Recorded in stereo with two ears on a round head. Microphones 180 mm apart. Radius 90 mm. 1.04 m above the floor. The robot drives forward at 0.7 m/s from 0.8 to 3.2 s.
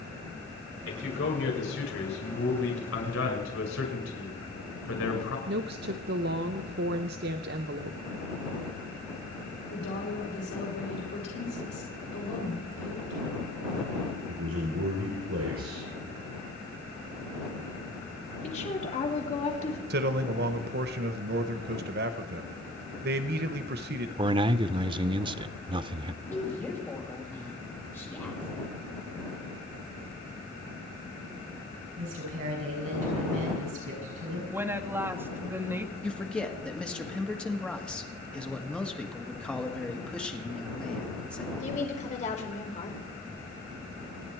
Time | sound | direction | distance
0.9 | a man speaking | 70° left (ahead or behind) | 5.5 m
5.5 | a woman speaking | 55° right (ahead or behind) | 0.7 m
9.7 | a woman speaking | 65° left (ahead or behind) | 4 m
14.3 | a man speaking | 85° right | 3.5 m
18.4 | a woman speaking | 35° left (ahead or behind) | 3 m
19.9 | a man speaking | 55° right (ahead or behind) | 0.9 m
24.2 | a man speaking | 25° right (ahead or behind) | 0.5 m
26.2 | a woman speaking | 10° left (ahead or behind) | 4.5 m
32.0 | a woman speaking | 80° right | 7 m
34.5 | a woman speaking | 10° right (ahead or behind) | 1.4 m
36.0 | a man speaking | 5° left (ahead or behind) | 1.8 m
41.6 | a woman speaking | 40° left (ahead or behind) | 3.5 m